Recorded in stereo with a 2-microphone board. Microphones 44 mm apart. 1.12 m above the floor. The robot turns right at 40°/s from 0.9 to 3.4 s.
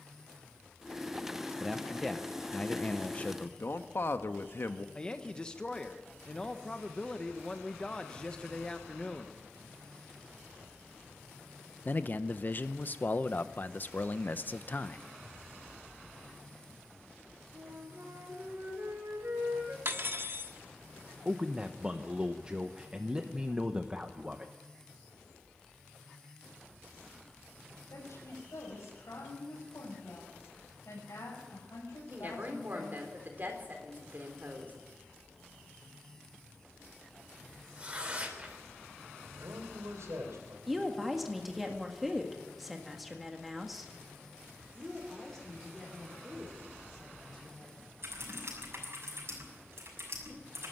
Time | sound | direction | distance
1.6 | a man speaking | 15° right | 0.9 m
3.6 | a man speaking | 50° left (ahead or behind) | 1.1 m
5.0 | a woman speaking | 20° left (ahead or behind) | 0.9 m
11.8 | a man speaking | 40° left (ahead or behind) | 0.8 m
17.5 | a flute | 50° right (ahead or behind) | 4.5 m
19.9 | cutlery clinking | 55° right (ahead or behind) | 1.5 m
21.2 | a man speaking | 20° right (ahead or behind) | 0.9 m
27.9 | a woman speaking | 85° left | 6 m
32.1 | a woman speaking | 40° right (ahead or behind) | 4 m
37.8 | tearing paper | 25° right (ahead or behind) | 3.5 m
39.4 | a man speaking | 85° right | 4.5 m
40.7 | a woman speaking | centre (ahead or behind) | 1.9 m
44.7 | a woman speaking | centre (ahead or behind) | 4 m
48.0 | typing on a keyboard | 55° right (ahead or behind) | 6 m